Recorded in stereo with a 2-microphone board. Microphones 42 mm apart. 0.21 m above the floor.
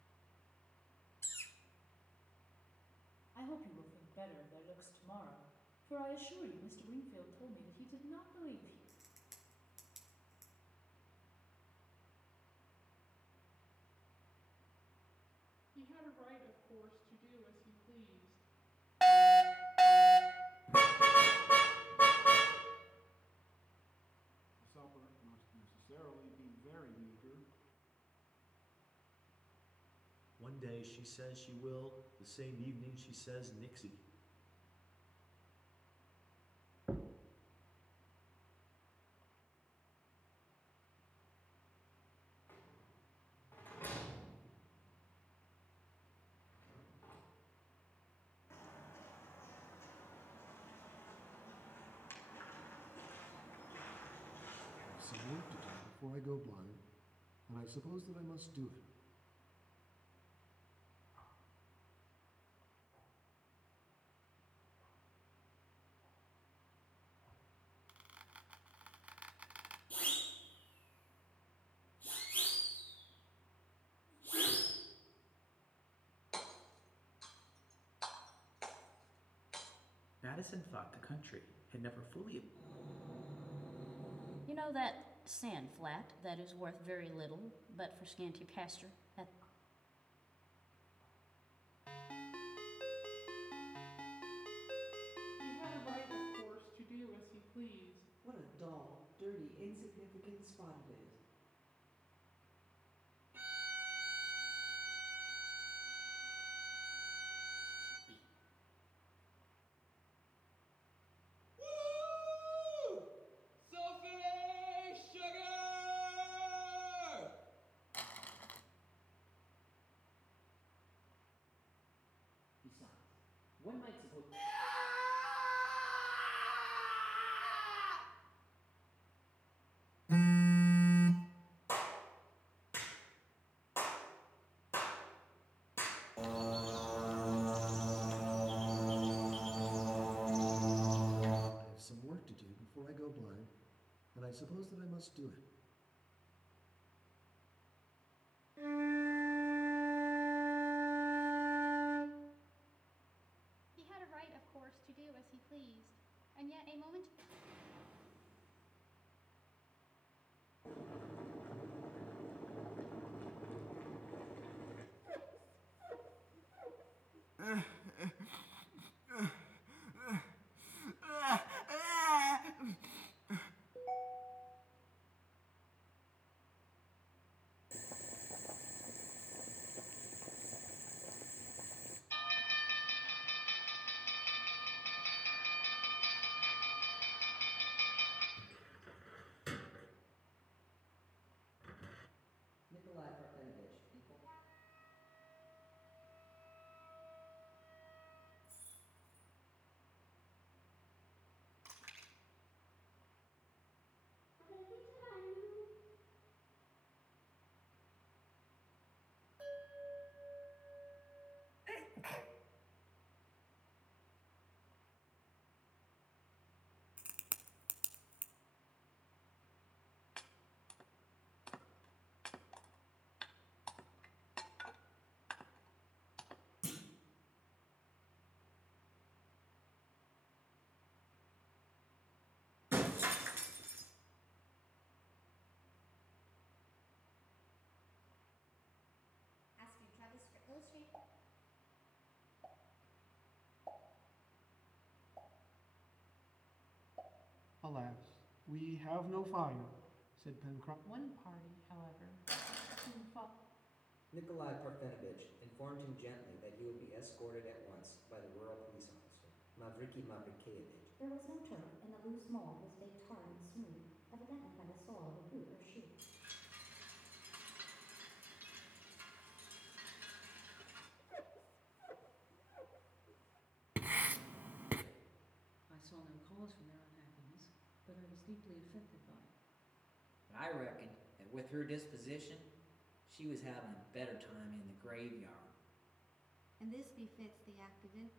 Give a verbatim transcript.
I hope you will think better of their looks tomorrow, for I assure you Mister Wingfield told me that he did not believe you. He had a right, of course, to do as he pleased. The supper must necessarily be very meager. One day she says she will, the same evening she says nixie. Some work to do before I go blind, and I suppose that I must do it. Madison thought the country had never fully... You know that sand flat that is worth very little, but for scanty pasture at... He had a right, of course, to do as he pleased. What a dull, dirty, insignificant spot it is. Besides, one might suppose... I have some work to do before I go blind, and I suppose that I must do it. To do as he pleased, and yet a moment... Nikolai Parthenovich, people. Try this for illustrating. Alas, we have no fire, said Pencroft. One party, however, soon fought. Nikolai Parthenovich informed him gently that he would be escorted at once by the rural police officer, Mavriki Mavrikeyevich. There was no turtle, and the loose mold was baked hard and smooth, evidently by the sole of a boot or shoe. I saw no cause for their unhappiness, but I was deeply affected by it. But I reckoned that with her disposition, she was having a better time in the graveyard. And this befits the active infant.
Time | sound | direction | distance
1.2 | a bird | 80° left | 1.1 m
3.4 | a woman speaking | 75° left (ahead or behind) | 5.5 m
8.9 | a crack | 5° right (ahead or behind) | 3.5 m
15.8 | a woman speaking | 15° left (ahead or behind) | 9 m
19.0 | a fire alarm | centre (ahead or behind) | 2 m
20.7 | a car horn | 55° left (ahead or behind) | 6 m
24.6 | a man speaking | 45° left (ahead or behind) | 2 m
30.4 | a man speaking | 5° left (ahead or behind) | 2.5 m
36.9 | a thud | 30° right (ahead or behind) | 1.0 m
42.5 | a rattle | 70° left (ahead or behind) | 7.5 m
48.5 | footsteps | 85° left | 5 m
54.8 | a man speaking | 40° right (ahead or behind) | 1.4 m
61.1 | a whoosh | 35° left (ahead or behind) | 9 m
67.9 | a squeak | 30° right (ahead or behind) | 0.6 m
69.9 | a siren | 35° left (ahead or behind) | 8.5 m
76.3 | hammering | 10° left (ahead or behind) | 3 m
80.2 | a man speaking | 50° left (ahead or behind) | 2 m
82.5 | breathing | 40° left (ahead or behind) | 7.5 m
84.5 | a woman speaking | 20° right (ahead or behind) | 1.0 m
89.4 | a whoosh | 50° left (ahead or behind) | 4.5 m
91.9 | a ringtone | 30° left (ahead or behind) | 0.8 m
95.4 | a woman speaking | 50° left (ahead or behind) | 4.5 m
98.2 | a woman speaking | 20° right (ahead or behind) | 6 m
103.3 | a violin | 50° right (ahead or behind) | 3.5 m
108.1 | whispering | 50° right (ahead or behind) | 3 m
111.6 | a shout | 45° right (ahead or behind) | 5.5 m
117.9 | crumpling | 45° left (ahead or behind) | 0.6 m
122.6 | a man speaking | 70° left (ahead or behind) | 4 m
124.3 | a scream | 20° left (ahead or behind) | 8.5 m
130.1 | a phone buzzing | 55° left (ahead or behind) | 1.2 m
131.7 | a clap | 75° left (ahead or behind) | 6.5 m
136.2 | a bird | 10° left (ahead or behind) | 2.5 m
141.6 | a man speaking | 5° left (ahead or behind) | 2 m
148.6 | a flute | 65° right (ahead or behind) | 1.2 m
153.8 | a woman speaking | 20° right (ahead or behind) | 1.0 m
157.2 | an explosion | 35° right (ahead or behind) | 5.5 m
160.7 | boiling | 50° left (ahead or behind) | 2.5 m
164.9 | a squeak | 60° right (ahead or behind) | 1.5 m
167.4 | crying | 45° right (ahead or behind) | 0.6 m
173.8 | a ringtone | 35° left (ahead or behind) | 2.5 m
177.7 | boiling | 60° left (ahead or behind) | 0.9 m
182.1 | a bell | 70° left (ahead or behind) | 4 m
188.4 | a cupboard door | 10° left (ahead or behind) | 0.7 m
192.7 | a man speaking | 25° left (ahead or behind) | 6.5 m
194.2 | a flute | 50° left (ahead or behind) | 5.5 m
198.4 | keys jangling | 75° left (ahead or behind) | 7.5 m
201.7 | chewing | 80° right | 3 m
204.4 | singing | 80° left | 7.5 m
209.4 | a bell | 35° right (ahead or behind) | 5 m
211.7 | a sneeze | centre (ahead or behind) | 1.0 m
217.0 | a crack | 35° right (ahead or behind) | 0.6 m
220.2 | chopping | 20° left (ahead or behind) | 0.7 m
226.6 | a clunk | 10° right (ahead or behind) | 5.5 m
232.7 | breaking glass | 65° right (ahead or behind) | 2 m
239.6 | a woman speaking | 75° left (ahead or behind) | 3.5 m
240.9 | a pop | 20° right (ahead or behind) | 1.2 m
247.6 | a man speaking | 25° right (ahead or behind) | 1.2 m
250.8 | a woman speaking | 30° left (ahead or behind) | 1.6 m
252.3 | crumpling | 55° left (ahead or behind) | 2 m
254.1 | a man speaking | 75° left (ahead or behind) | 5.5 m
261.0 | a woman speaking | 70° left (ahead or behind) | 4.5 m
266.0 | a chime | 55° right (ahead or behind) | 2.5 m
271.0 | a squeak | 65° left (ahead or behind) | 1.0 m
273.8 | writing | 50° right (ahead or behind) | 0.7 m
275.7 | a woman speaking | 25° left (ahead or behind) | 3.5 m
280.3 | a man speaking | 5° right (ahead or behind) | 4 m
286.6 | a woman speaking | 10° right (ahead or behind) | 1.4 m